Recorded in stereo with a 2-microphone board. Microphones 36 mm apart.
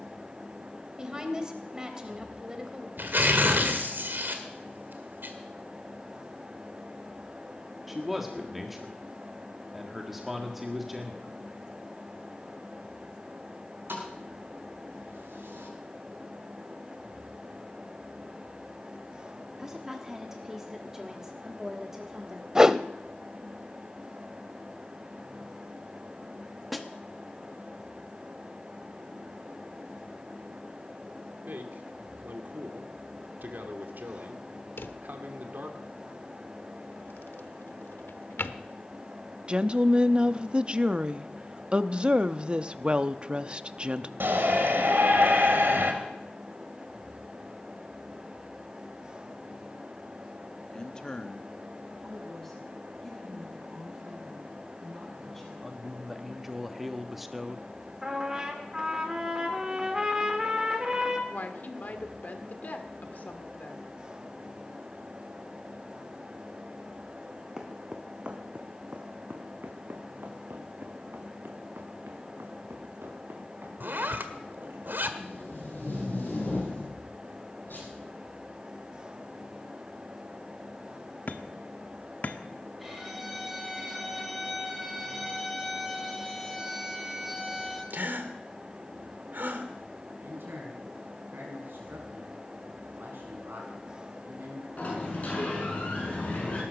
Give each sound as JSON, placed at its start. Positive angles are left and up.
{"t": 1.0, "sound": "a woman speaking", "side_deg": -20, "distance_m": 2.5}
{"t": 3.0, "sound": "tearing paper", "side_deg": -70, "distance_m": 2.0}
{"t": 7.9, "sound": "a man speaking", "side_deg": -5, "distance_m": 1.6}
{"t": 13.9, "sound": "a thud", "side_deg": -80, "distance_m": 8.0}
{"t": 19.6, "sound": "a woman speaking", "side_deg": -15, "distance_m": 1.3}
{"t": 22.6, "sound": "a whoosh", "side_deg": -15, "distance_m": 0.6}
{"t": 26.7, "sound": "a snare drum", "side_deg": 0, "distance_m": 1.1}
{"t": 31.4, "sound": "a man speaking", "side_deg": -60, "distance_m": 1.9}
{"t": 34.8, "sound": "a drawer", "side_deg": 80, "distance_m": 0.8}
{"t": 39.5, "sound": "a woman speaking", "side_deg": -30, "distance_m": 0.6}
{"t": 44.2, "sound": "a shout", "side_deg": -75, "distance_m": 3.5}
{"t": 50.7, "sound": "a man speaking", "side_deg": 20, "distance_m": 0.9}
{"t": 52.0, "sound": "a woman speaking", "side_deg": 5, "distance_m": 7.0}
{"t": 55.6, "sound": "a man speaking", "side_deg": -5, "distance_m": 0.7}
{"t": 58.0, "sound": "a trumpet", "side_deg": -20, "distance_m": 2.5}
{"t": 61.3, "sound": "a woman speaking", "side_deg": 50, "distance_m": 1.6}
{"t": 67.6, "sound": "footsteps", "side_deg": -15, "distance_m": 1.8}
{"t": 73.8, "sound": "a zipper", "side_deg": -70, "distance_m": 1.4}
{"t": 75.2, "sound": "tape being pulled", "side_deg": 65, "distance_m": 9.0}
{"t": 81.3, "sound": "hammering", "side_deg": 50, "distance_m": 1.1}
{"t": 82.8, "sound": "a violin", "side_deg": 0, "distance_m": 5.0}
{"t": 87.9, "sound": "a gasp", "side_deg": -65, "distance_m": 1.8}
{"t": 90.2, "sound": "a man speaking", "side_deg": -75, "distance_m": 6.0}
{"t": 94.8, "sound": "a sliding door", "side_deg": 40, "distance_m": 7.0}